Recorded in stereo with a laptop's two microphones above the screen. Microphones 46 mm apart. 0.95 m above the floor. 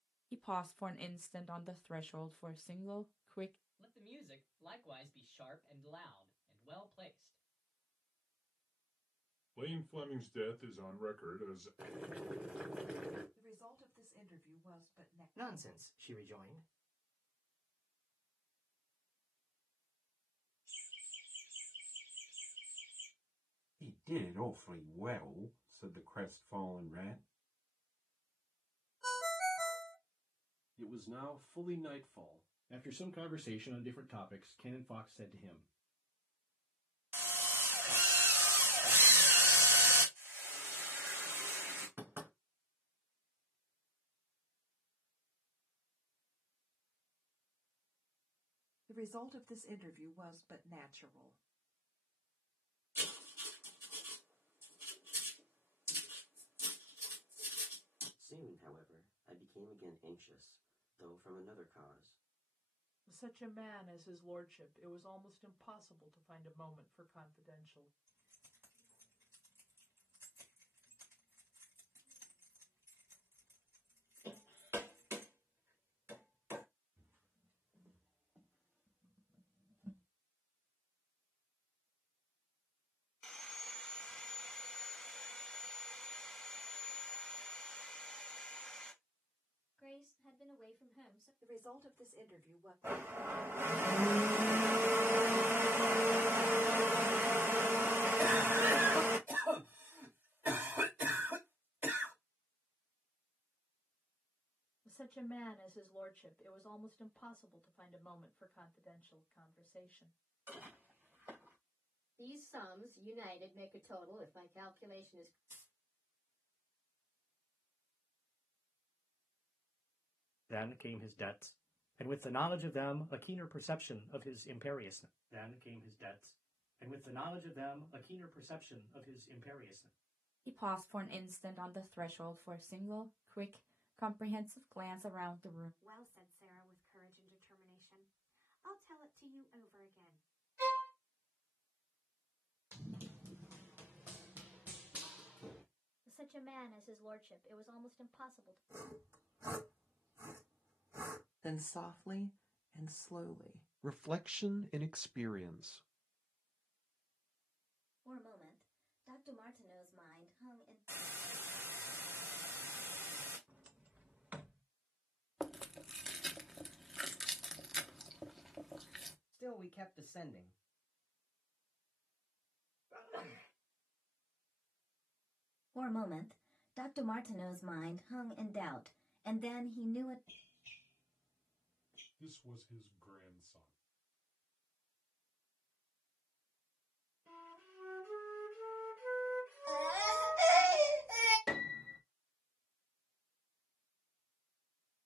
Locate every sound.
0.3 s a woman speaking: 15° left (ahead or behind), 0.7 m
3.8 s a man speaking: 10° right (ahead or behind), 1.6 m
9.6 s a man speaking: centre (ahead or behind), 1.2 m
11.8 s boiling: 30° right (ahead or behind), 1.2 m
13.4 s a woman speaking: 70° right (ahead or behind), 2.5 m
15.4 s a man speaking: 65° right (ahead or behind), 1.4 m
20.7 s laughter: 75° right (ahead or behind), 3 m
23.8 s a man speaking: 70° right (ahead or behind), 3 m
29.0 s a ringtone: 5° left (ahead or behind), 0.8 m
30.8 s a man speaking: 35° right (ahead or behind), 1.0 m
32.7 s a man speaking: 20° right (ahead or behind), 0.6 m
37.1 s a drill: 65° right (ahead or behind), 2.5 m
40.1 s frying: 75° right (ahead or behind), 2.5 m
42.0 s knocking: 65° right (ahead or behind), 3 m
48.9 s a woman speaking: 70° right (ahead or behind), 1.1 m
53.0 s writing: 70° right (ahead or behind), 2 m
58.2 s a man speaking: 65° right (ahead or behind), 2 m
63.1 s a woman speaking: 10° right (ahead or behind), 1.1 m
68.1 s keys jangling: 85° right, 4 m
74.2 s hammering: 80° right, 3 m
77.0 s footsteps: 60° right (ahead or behind), 3 m; by 80.1 s 45° right (ahead or behind), 1.4 m
83.2 s sawing: 15° left (ahead or behind), 1.2 m
89.8 s a woman speaking: 5° right (ahead or behind), 1.8 m
91.4 s a woman speaking: 75° right (ahead or behind), 2.5 m
92.8 s a blender: 60° right (ahead or behind), 0.8 m
98.2 s a cough: 60° right (ahead or behind), 2 m
104.8 s a woman speaking: 35° left (ahead or behind), 1.3 m
110.5 s dishes clattering: 65° right (ahead or behind), 2.5 m
112.2 s a woman speaking: 80° right, 2.5 m
115.5 s a dropped coin: 80° right, 4 m
120.5 s a man speaking: 60° left (ahead or behind), 0.6 m
125.3 s a man speaking: 70° right (ahead or behind), 1.9 m
130.5 s a woman speaking: 65° right (ahead or behind), 0.7 m
135.8 s a woman speaking: 75° right (ahead or behind), 4 m
140.6 s a violin: 70° right (ahead or behind), 2 m
142.7 s running footsteps: 60° right (ahead or behind), 1.8 m; by 145.6 s 20° right (ahead or behind), 1.7 m
146.1 s a woman speaking: 25° right (ahead or behind), 1.2 m
148.7 s sawing: 85° right, 3.5 m
151.4 s a woman speaking: 50° left (ahead or behind), 0.9 m
153.8 s a man speaking: 25° right (ahead or behind), 0.6 m
158.1 s a woman speaking: 30° right (ahead or behind), 1.7 m
160.9 s a hiss: 75° right (ahead or behind), 3 m
163.5 s a sliding door: 40° right (ahead or behind), 0.6 m
165.4 s chewing: 5° right (ahead or behind), 0.8 m
169.3 s a man speaking: 35° left (ahead or behind), 1.1 m
172.9 s a sneeze: 75° right (ahead or behind), 1.9 m
175.8 s a woman speaking: 25° left (ahead or behind), 0.9 m
180.3 s a squeak: 70° right (ahead or behind), 4.5 m
182.2 s a man speaking: 20° left (ahead or behind), 1.8 m
187.3 s a flute: 50° right (ahead or behind), 1.5 m
189.7 s a baby crying: 65° right (ahead or behind), 1.6 m
191.5 s a piano: 5° left (ahead or behind), 1.1 m